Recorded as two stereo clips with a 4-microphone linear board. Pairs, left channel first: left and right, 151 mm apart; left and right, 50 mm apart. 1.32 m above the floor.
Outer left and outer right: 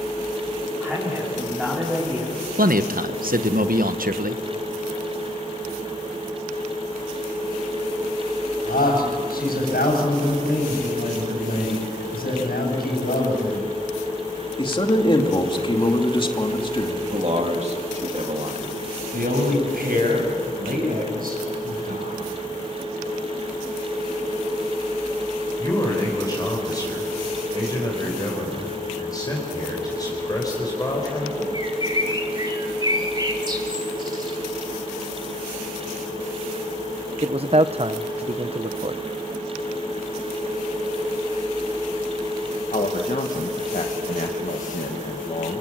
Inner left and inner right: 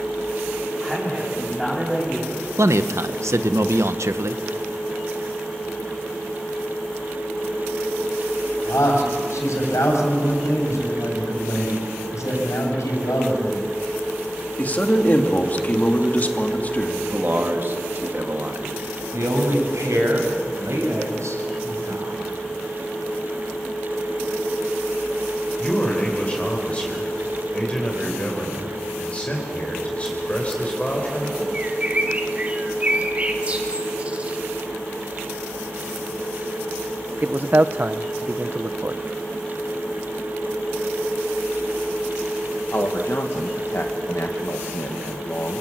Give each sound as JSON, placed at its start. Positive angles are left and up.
{"t": 0.8, "sound": "a man speaking", "side_deg": 0, "distance_m": 4.5}
{"t": 2.6, "sound": "a man speaking", "side_deg": -70, "distance_m": 1.0}
{"t": 8.7, "sound": "a man speaking", "side_deg": 90, "distance_m": 7.5}
{"t": 14.6, "sound": "a man speaking", "side_deg": 35, "distance_m": 2.5}
{"t": 17.1, "sound": "a man speaking", "side_deg": -45, "distance_m": 2.5}
{"t": 19.1, "sound": "a man speaking", "side_deg": -75, "distance_m": 6.5}
{"t": 25.6, "sound": "a man speaking", "side_deg": 25, "distance_m": 4.5}
{"t": 31.5, "sound": "a bird", "side_deg": -30, "distance_m": 2.5}
{"t": 37.2, "sound": "a man speaking", "side_deg": -40, "distance_m": 0.6}
{"t": 42.7, "sound": "a man speaking", "side_deg": 60, "distance_m": 1.3}